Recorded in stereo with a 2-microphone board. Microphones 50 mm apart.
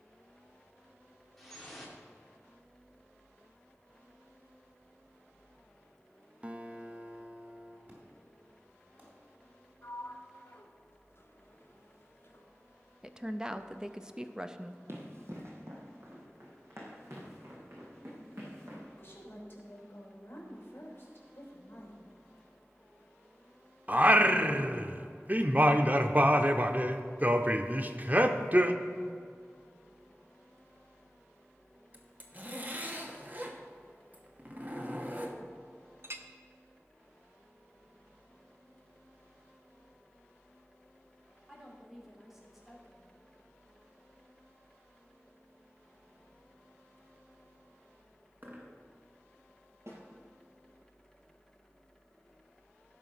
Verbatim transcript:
It turned out that they could speak Russian. Arr, in meiner Badewanne, da bin ich Captain.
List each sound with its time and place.
1.4 s dripping: 5° left (ahead or behind), 2 m
6.4 s a guitar: 20° right (ahead or behind), 0.7 m
7.9 s an explosion: 40° right (ahead or behind), 3 m
9.8 s a sliding door: 55° left (ahead or behind), 1.0 m
13.0 s a woman speaking: 10° right (ahead or behind), 0.5 m
14.9 s running footsteps: 55° right (ahead or behind), 2 m; by 18.9 s 65° right (ahead or behind), 5 m
19.0 s a woman speaking: 45° left (ahead or behind), 3.5 m
23.9 s singing: 35° right (ahead or behind), 0.6 m
31.9 s a zipper: 30° right (ahead or behind), 1.2 m
36.0 s a clink: 50° right (ahead or behind), 0.7 m
41.5 s a woman speaking: 5° right (ahead or behind), 3 m
48.4 s a dropped coin: 45° right (ahead or behind), 2 m
49.9 s a snare drum: 60° right (ahead or behind), 3.5 m